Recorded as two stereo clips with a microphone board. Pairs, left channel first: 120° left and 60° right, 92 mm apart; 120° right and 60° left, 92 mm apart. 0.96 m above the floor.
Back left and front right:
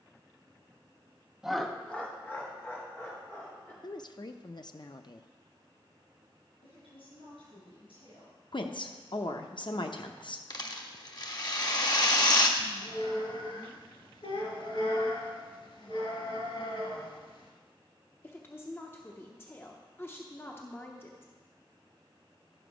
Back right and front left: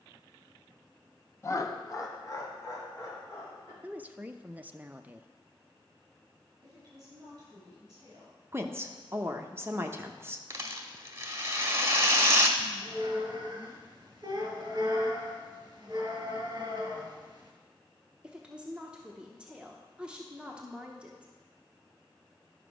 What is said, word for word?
Who is free from this malady? If it was not for the entail. Quints, or semitenths. If it was not for the entail, I should not mind it.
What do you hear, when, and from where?
1.4 s laughter: 140° right, 0.7 m; by 3.7 s 175° right, 4 m
3.8 s a woman speaking: 125° left, 0.5 m
6.6 s a woman speaking: 110° left, 5.5 m
8.5 s a woman speaking: 120° left, 0.8 m
10.5 s a rattle: 110° left, 0.9 m
12.6 s a squeak: 105° left, 2.5 m
18.2 s a woman speaking: 120° left, 0.8 m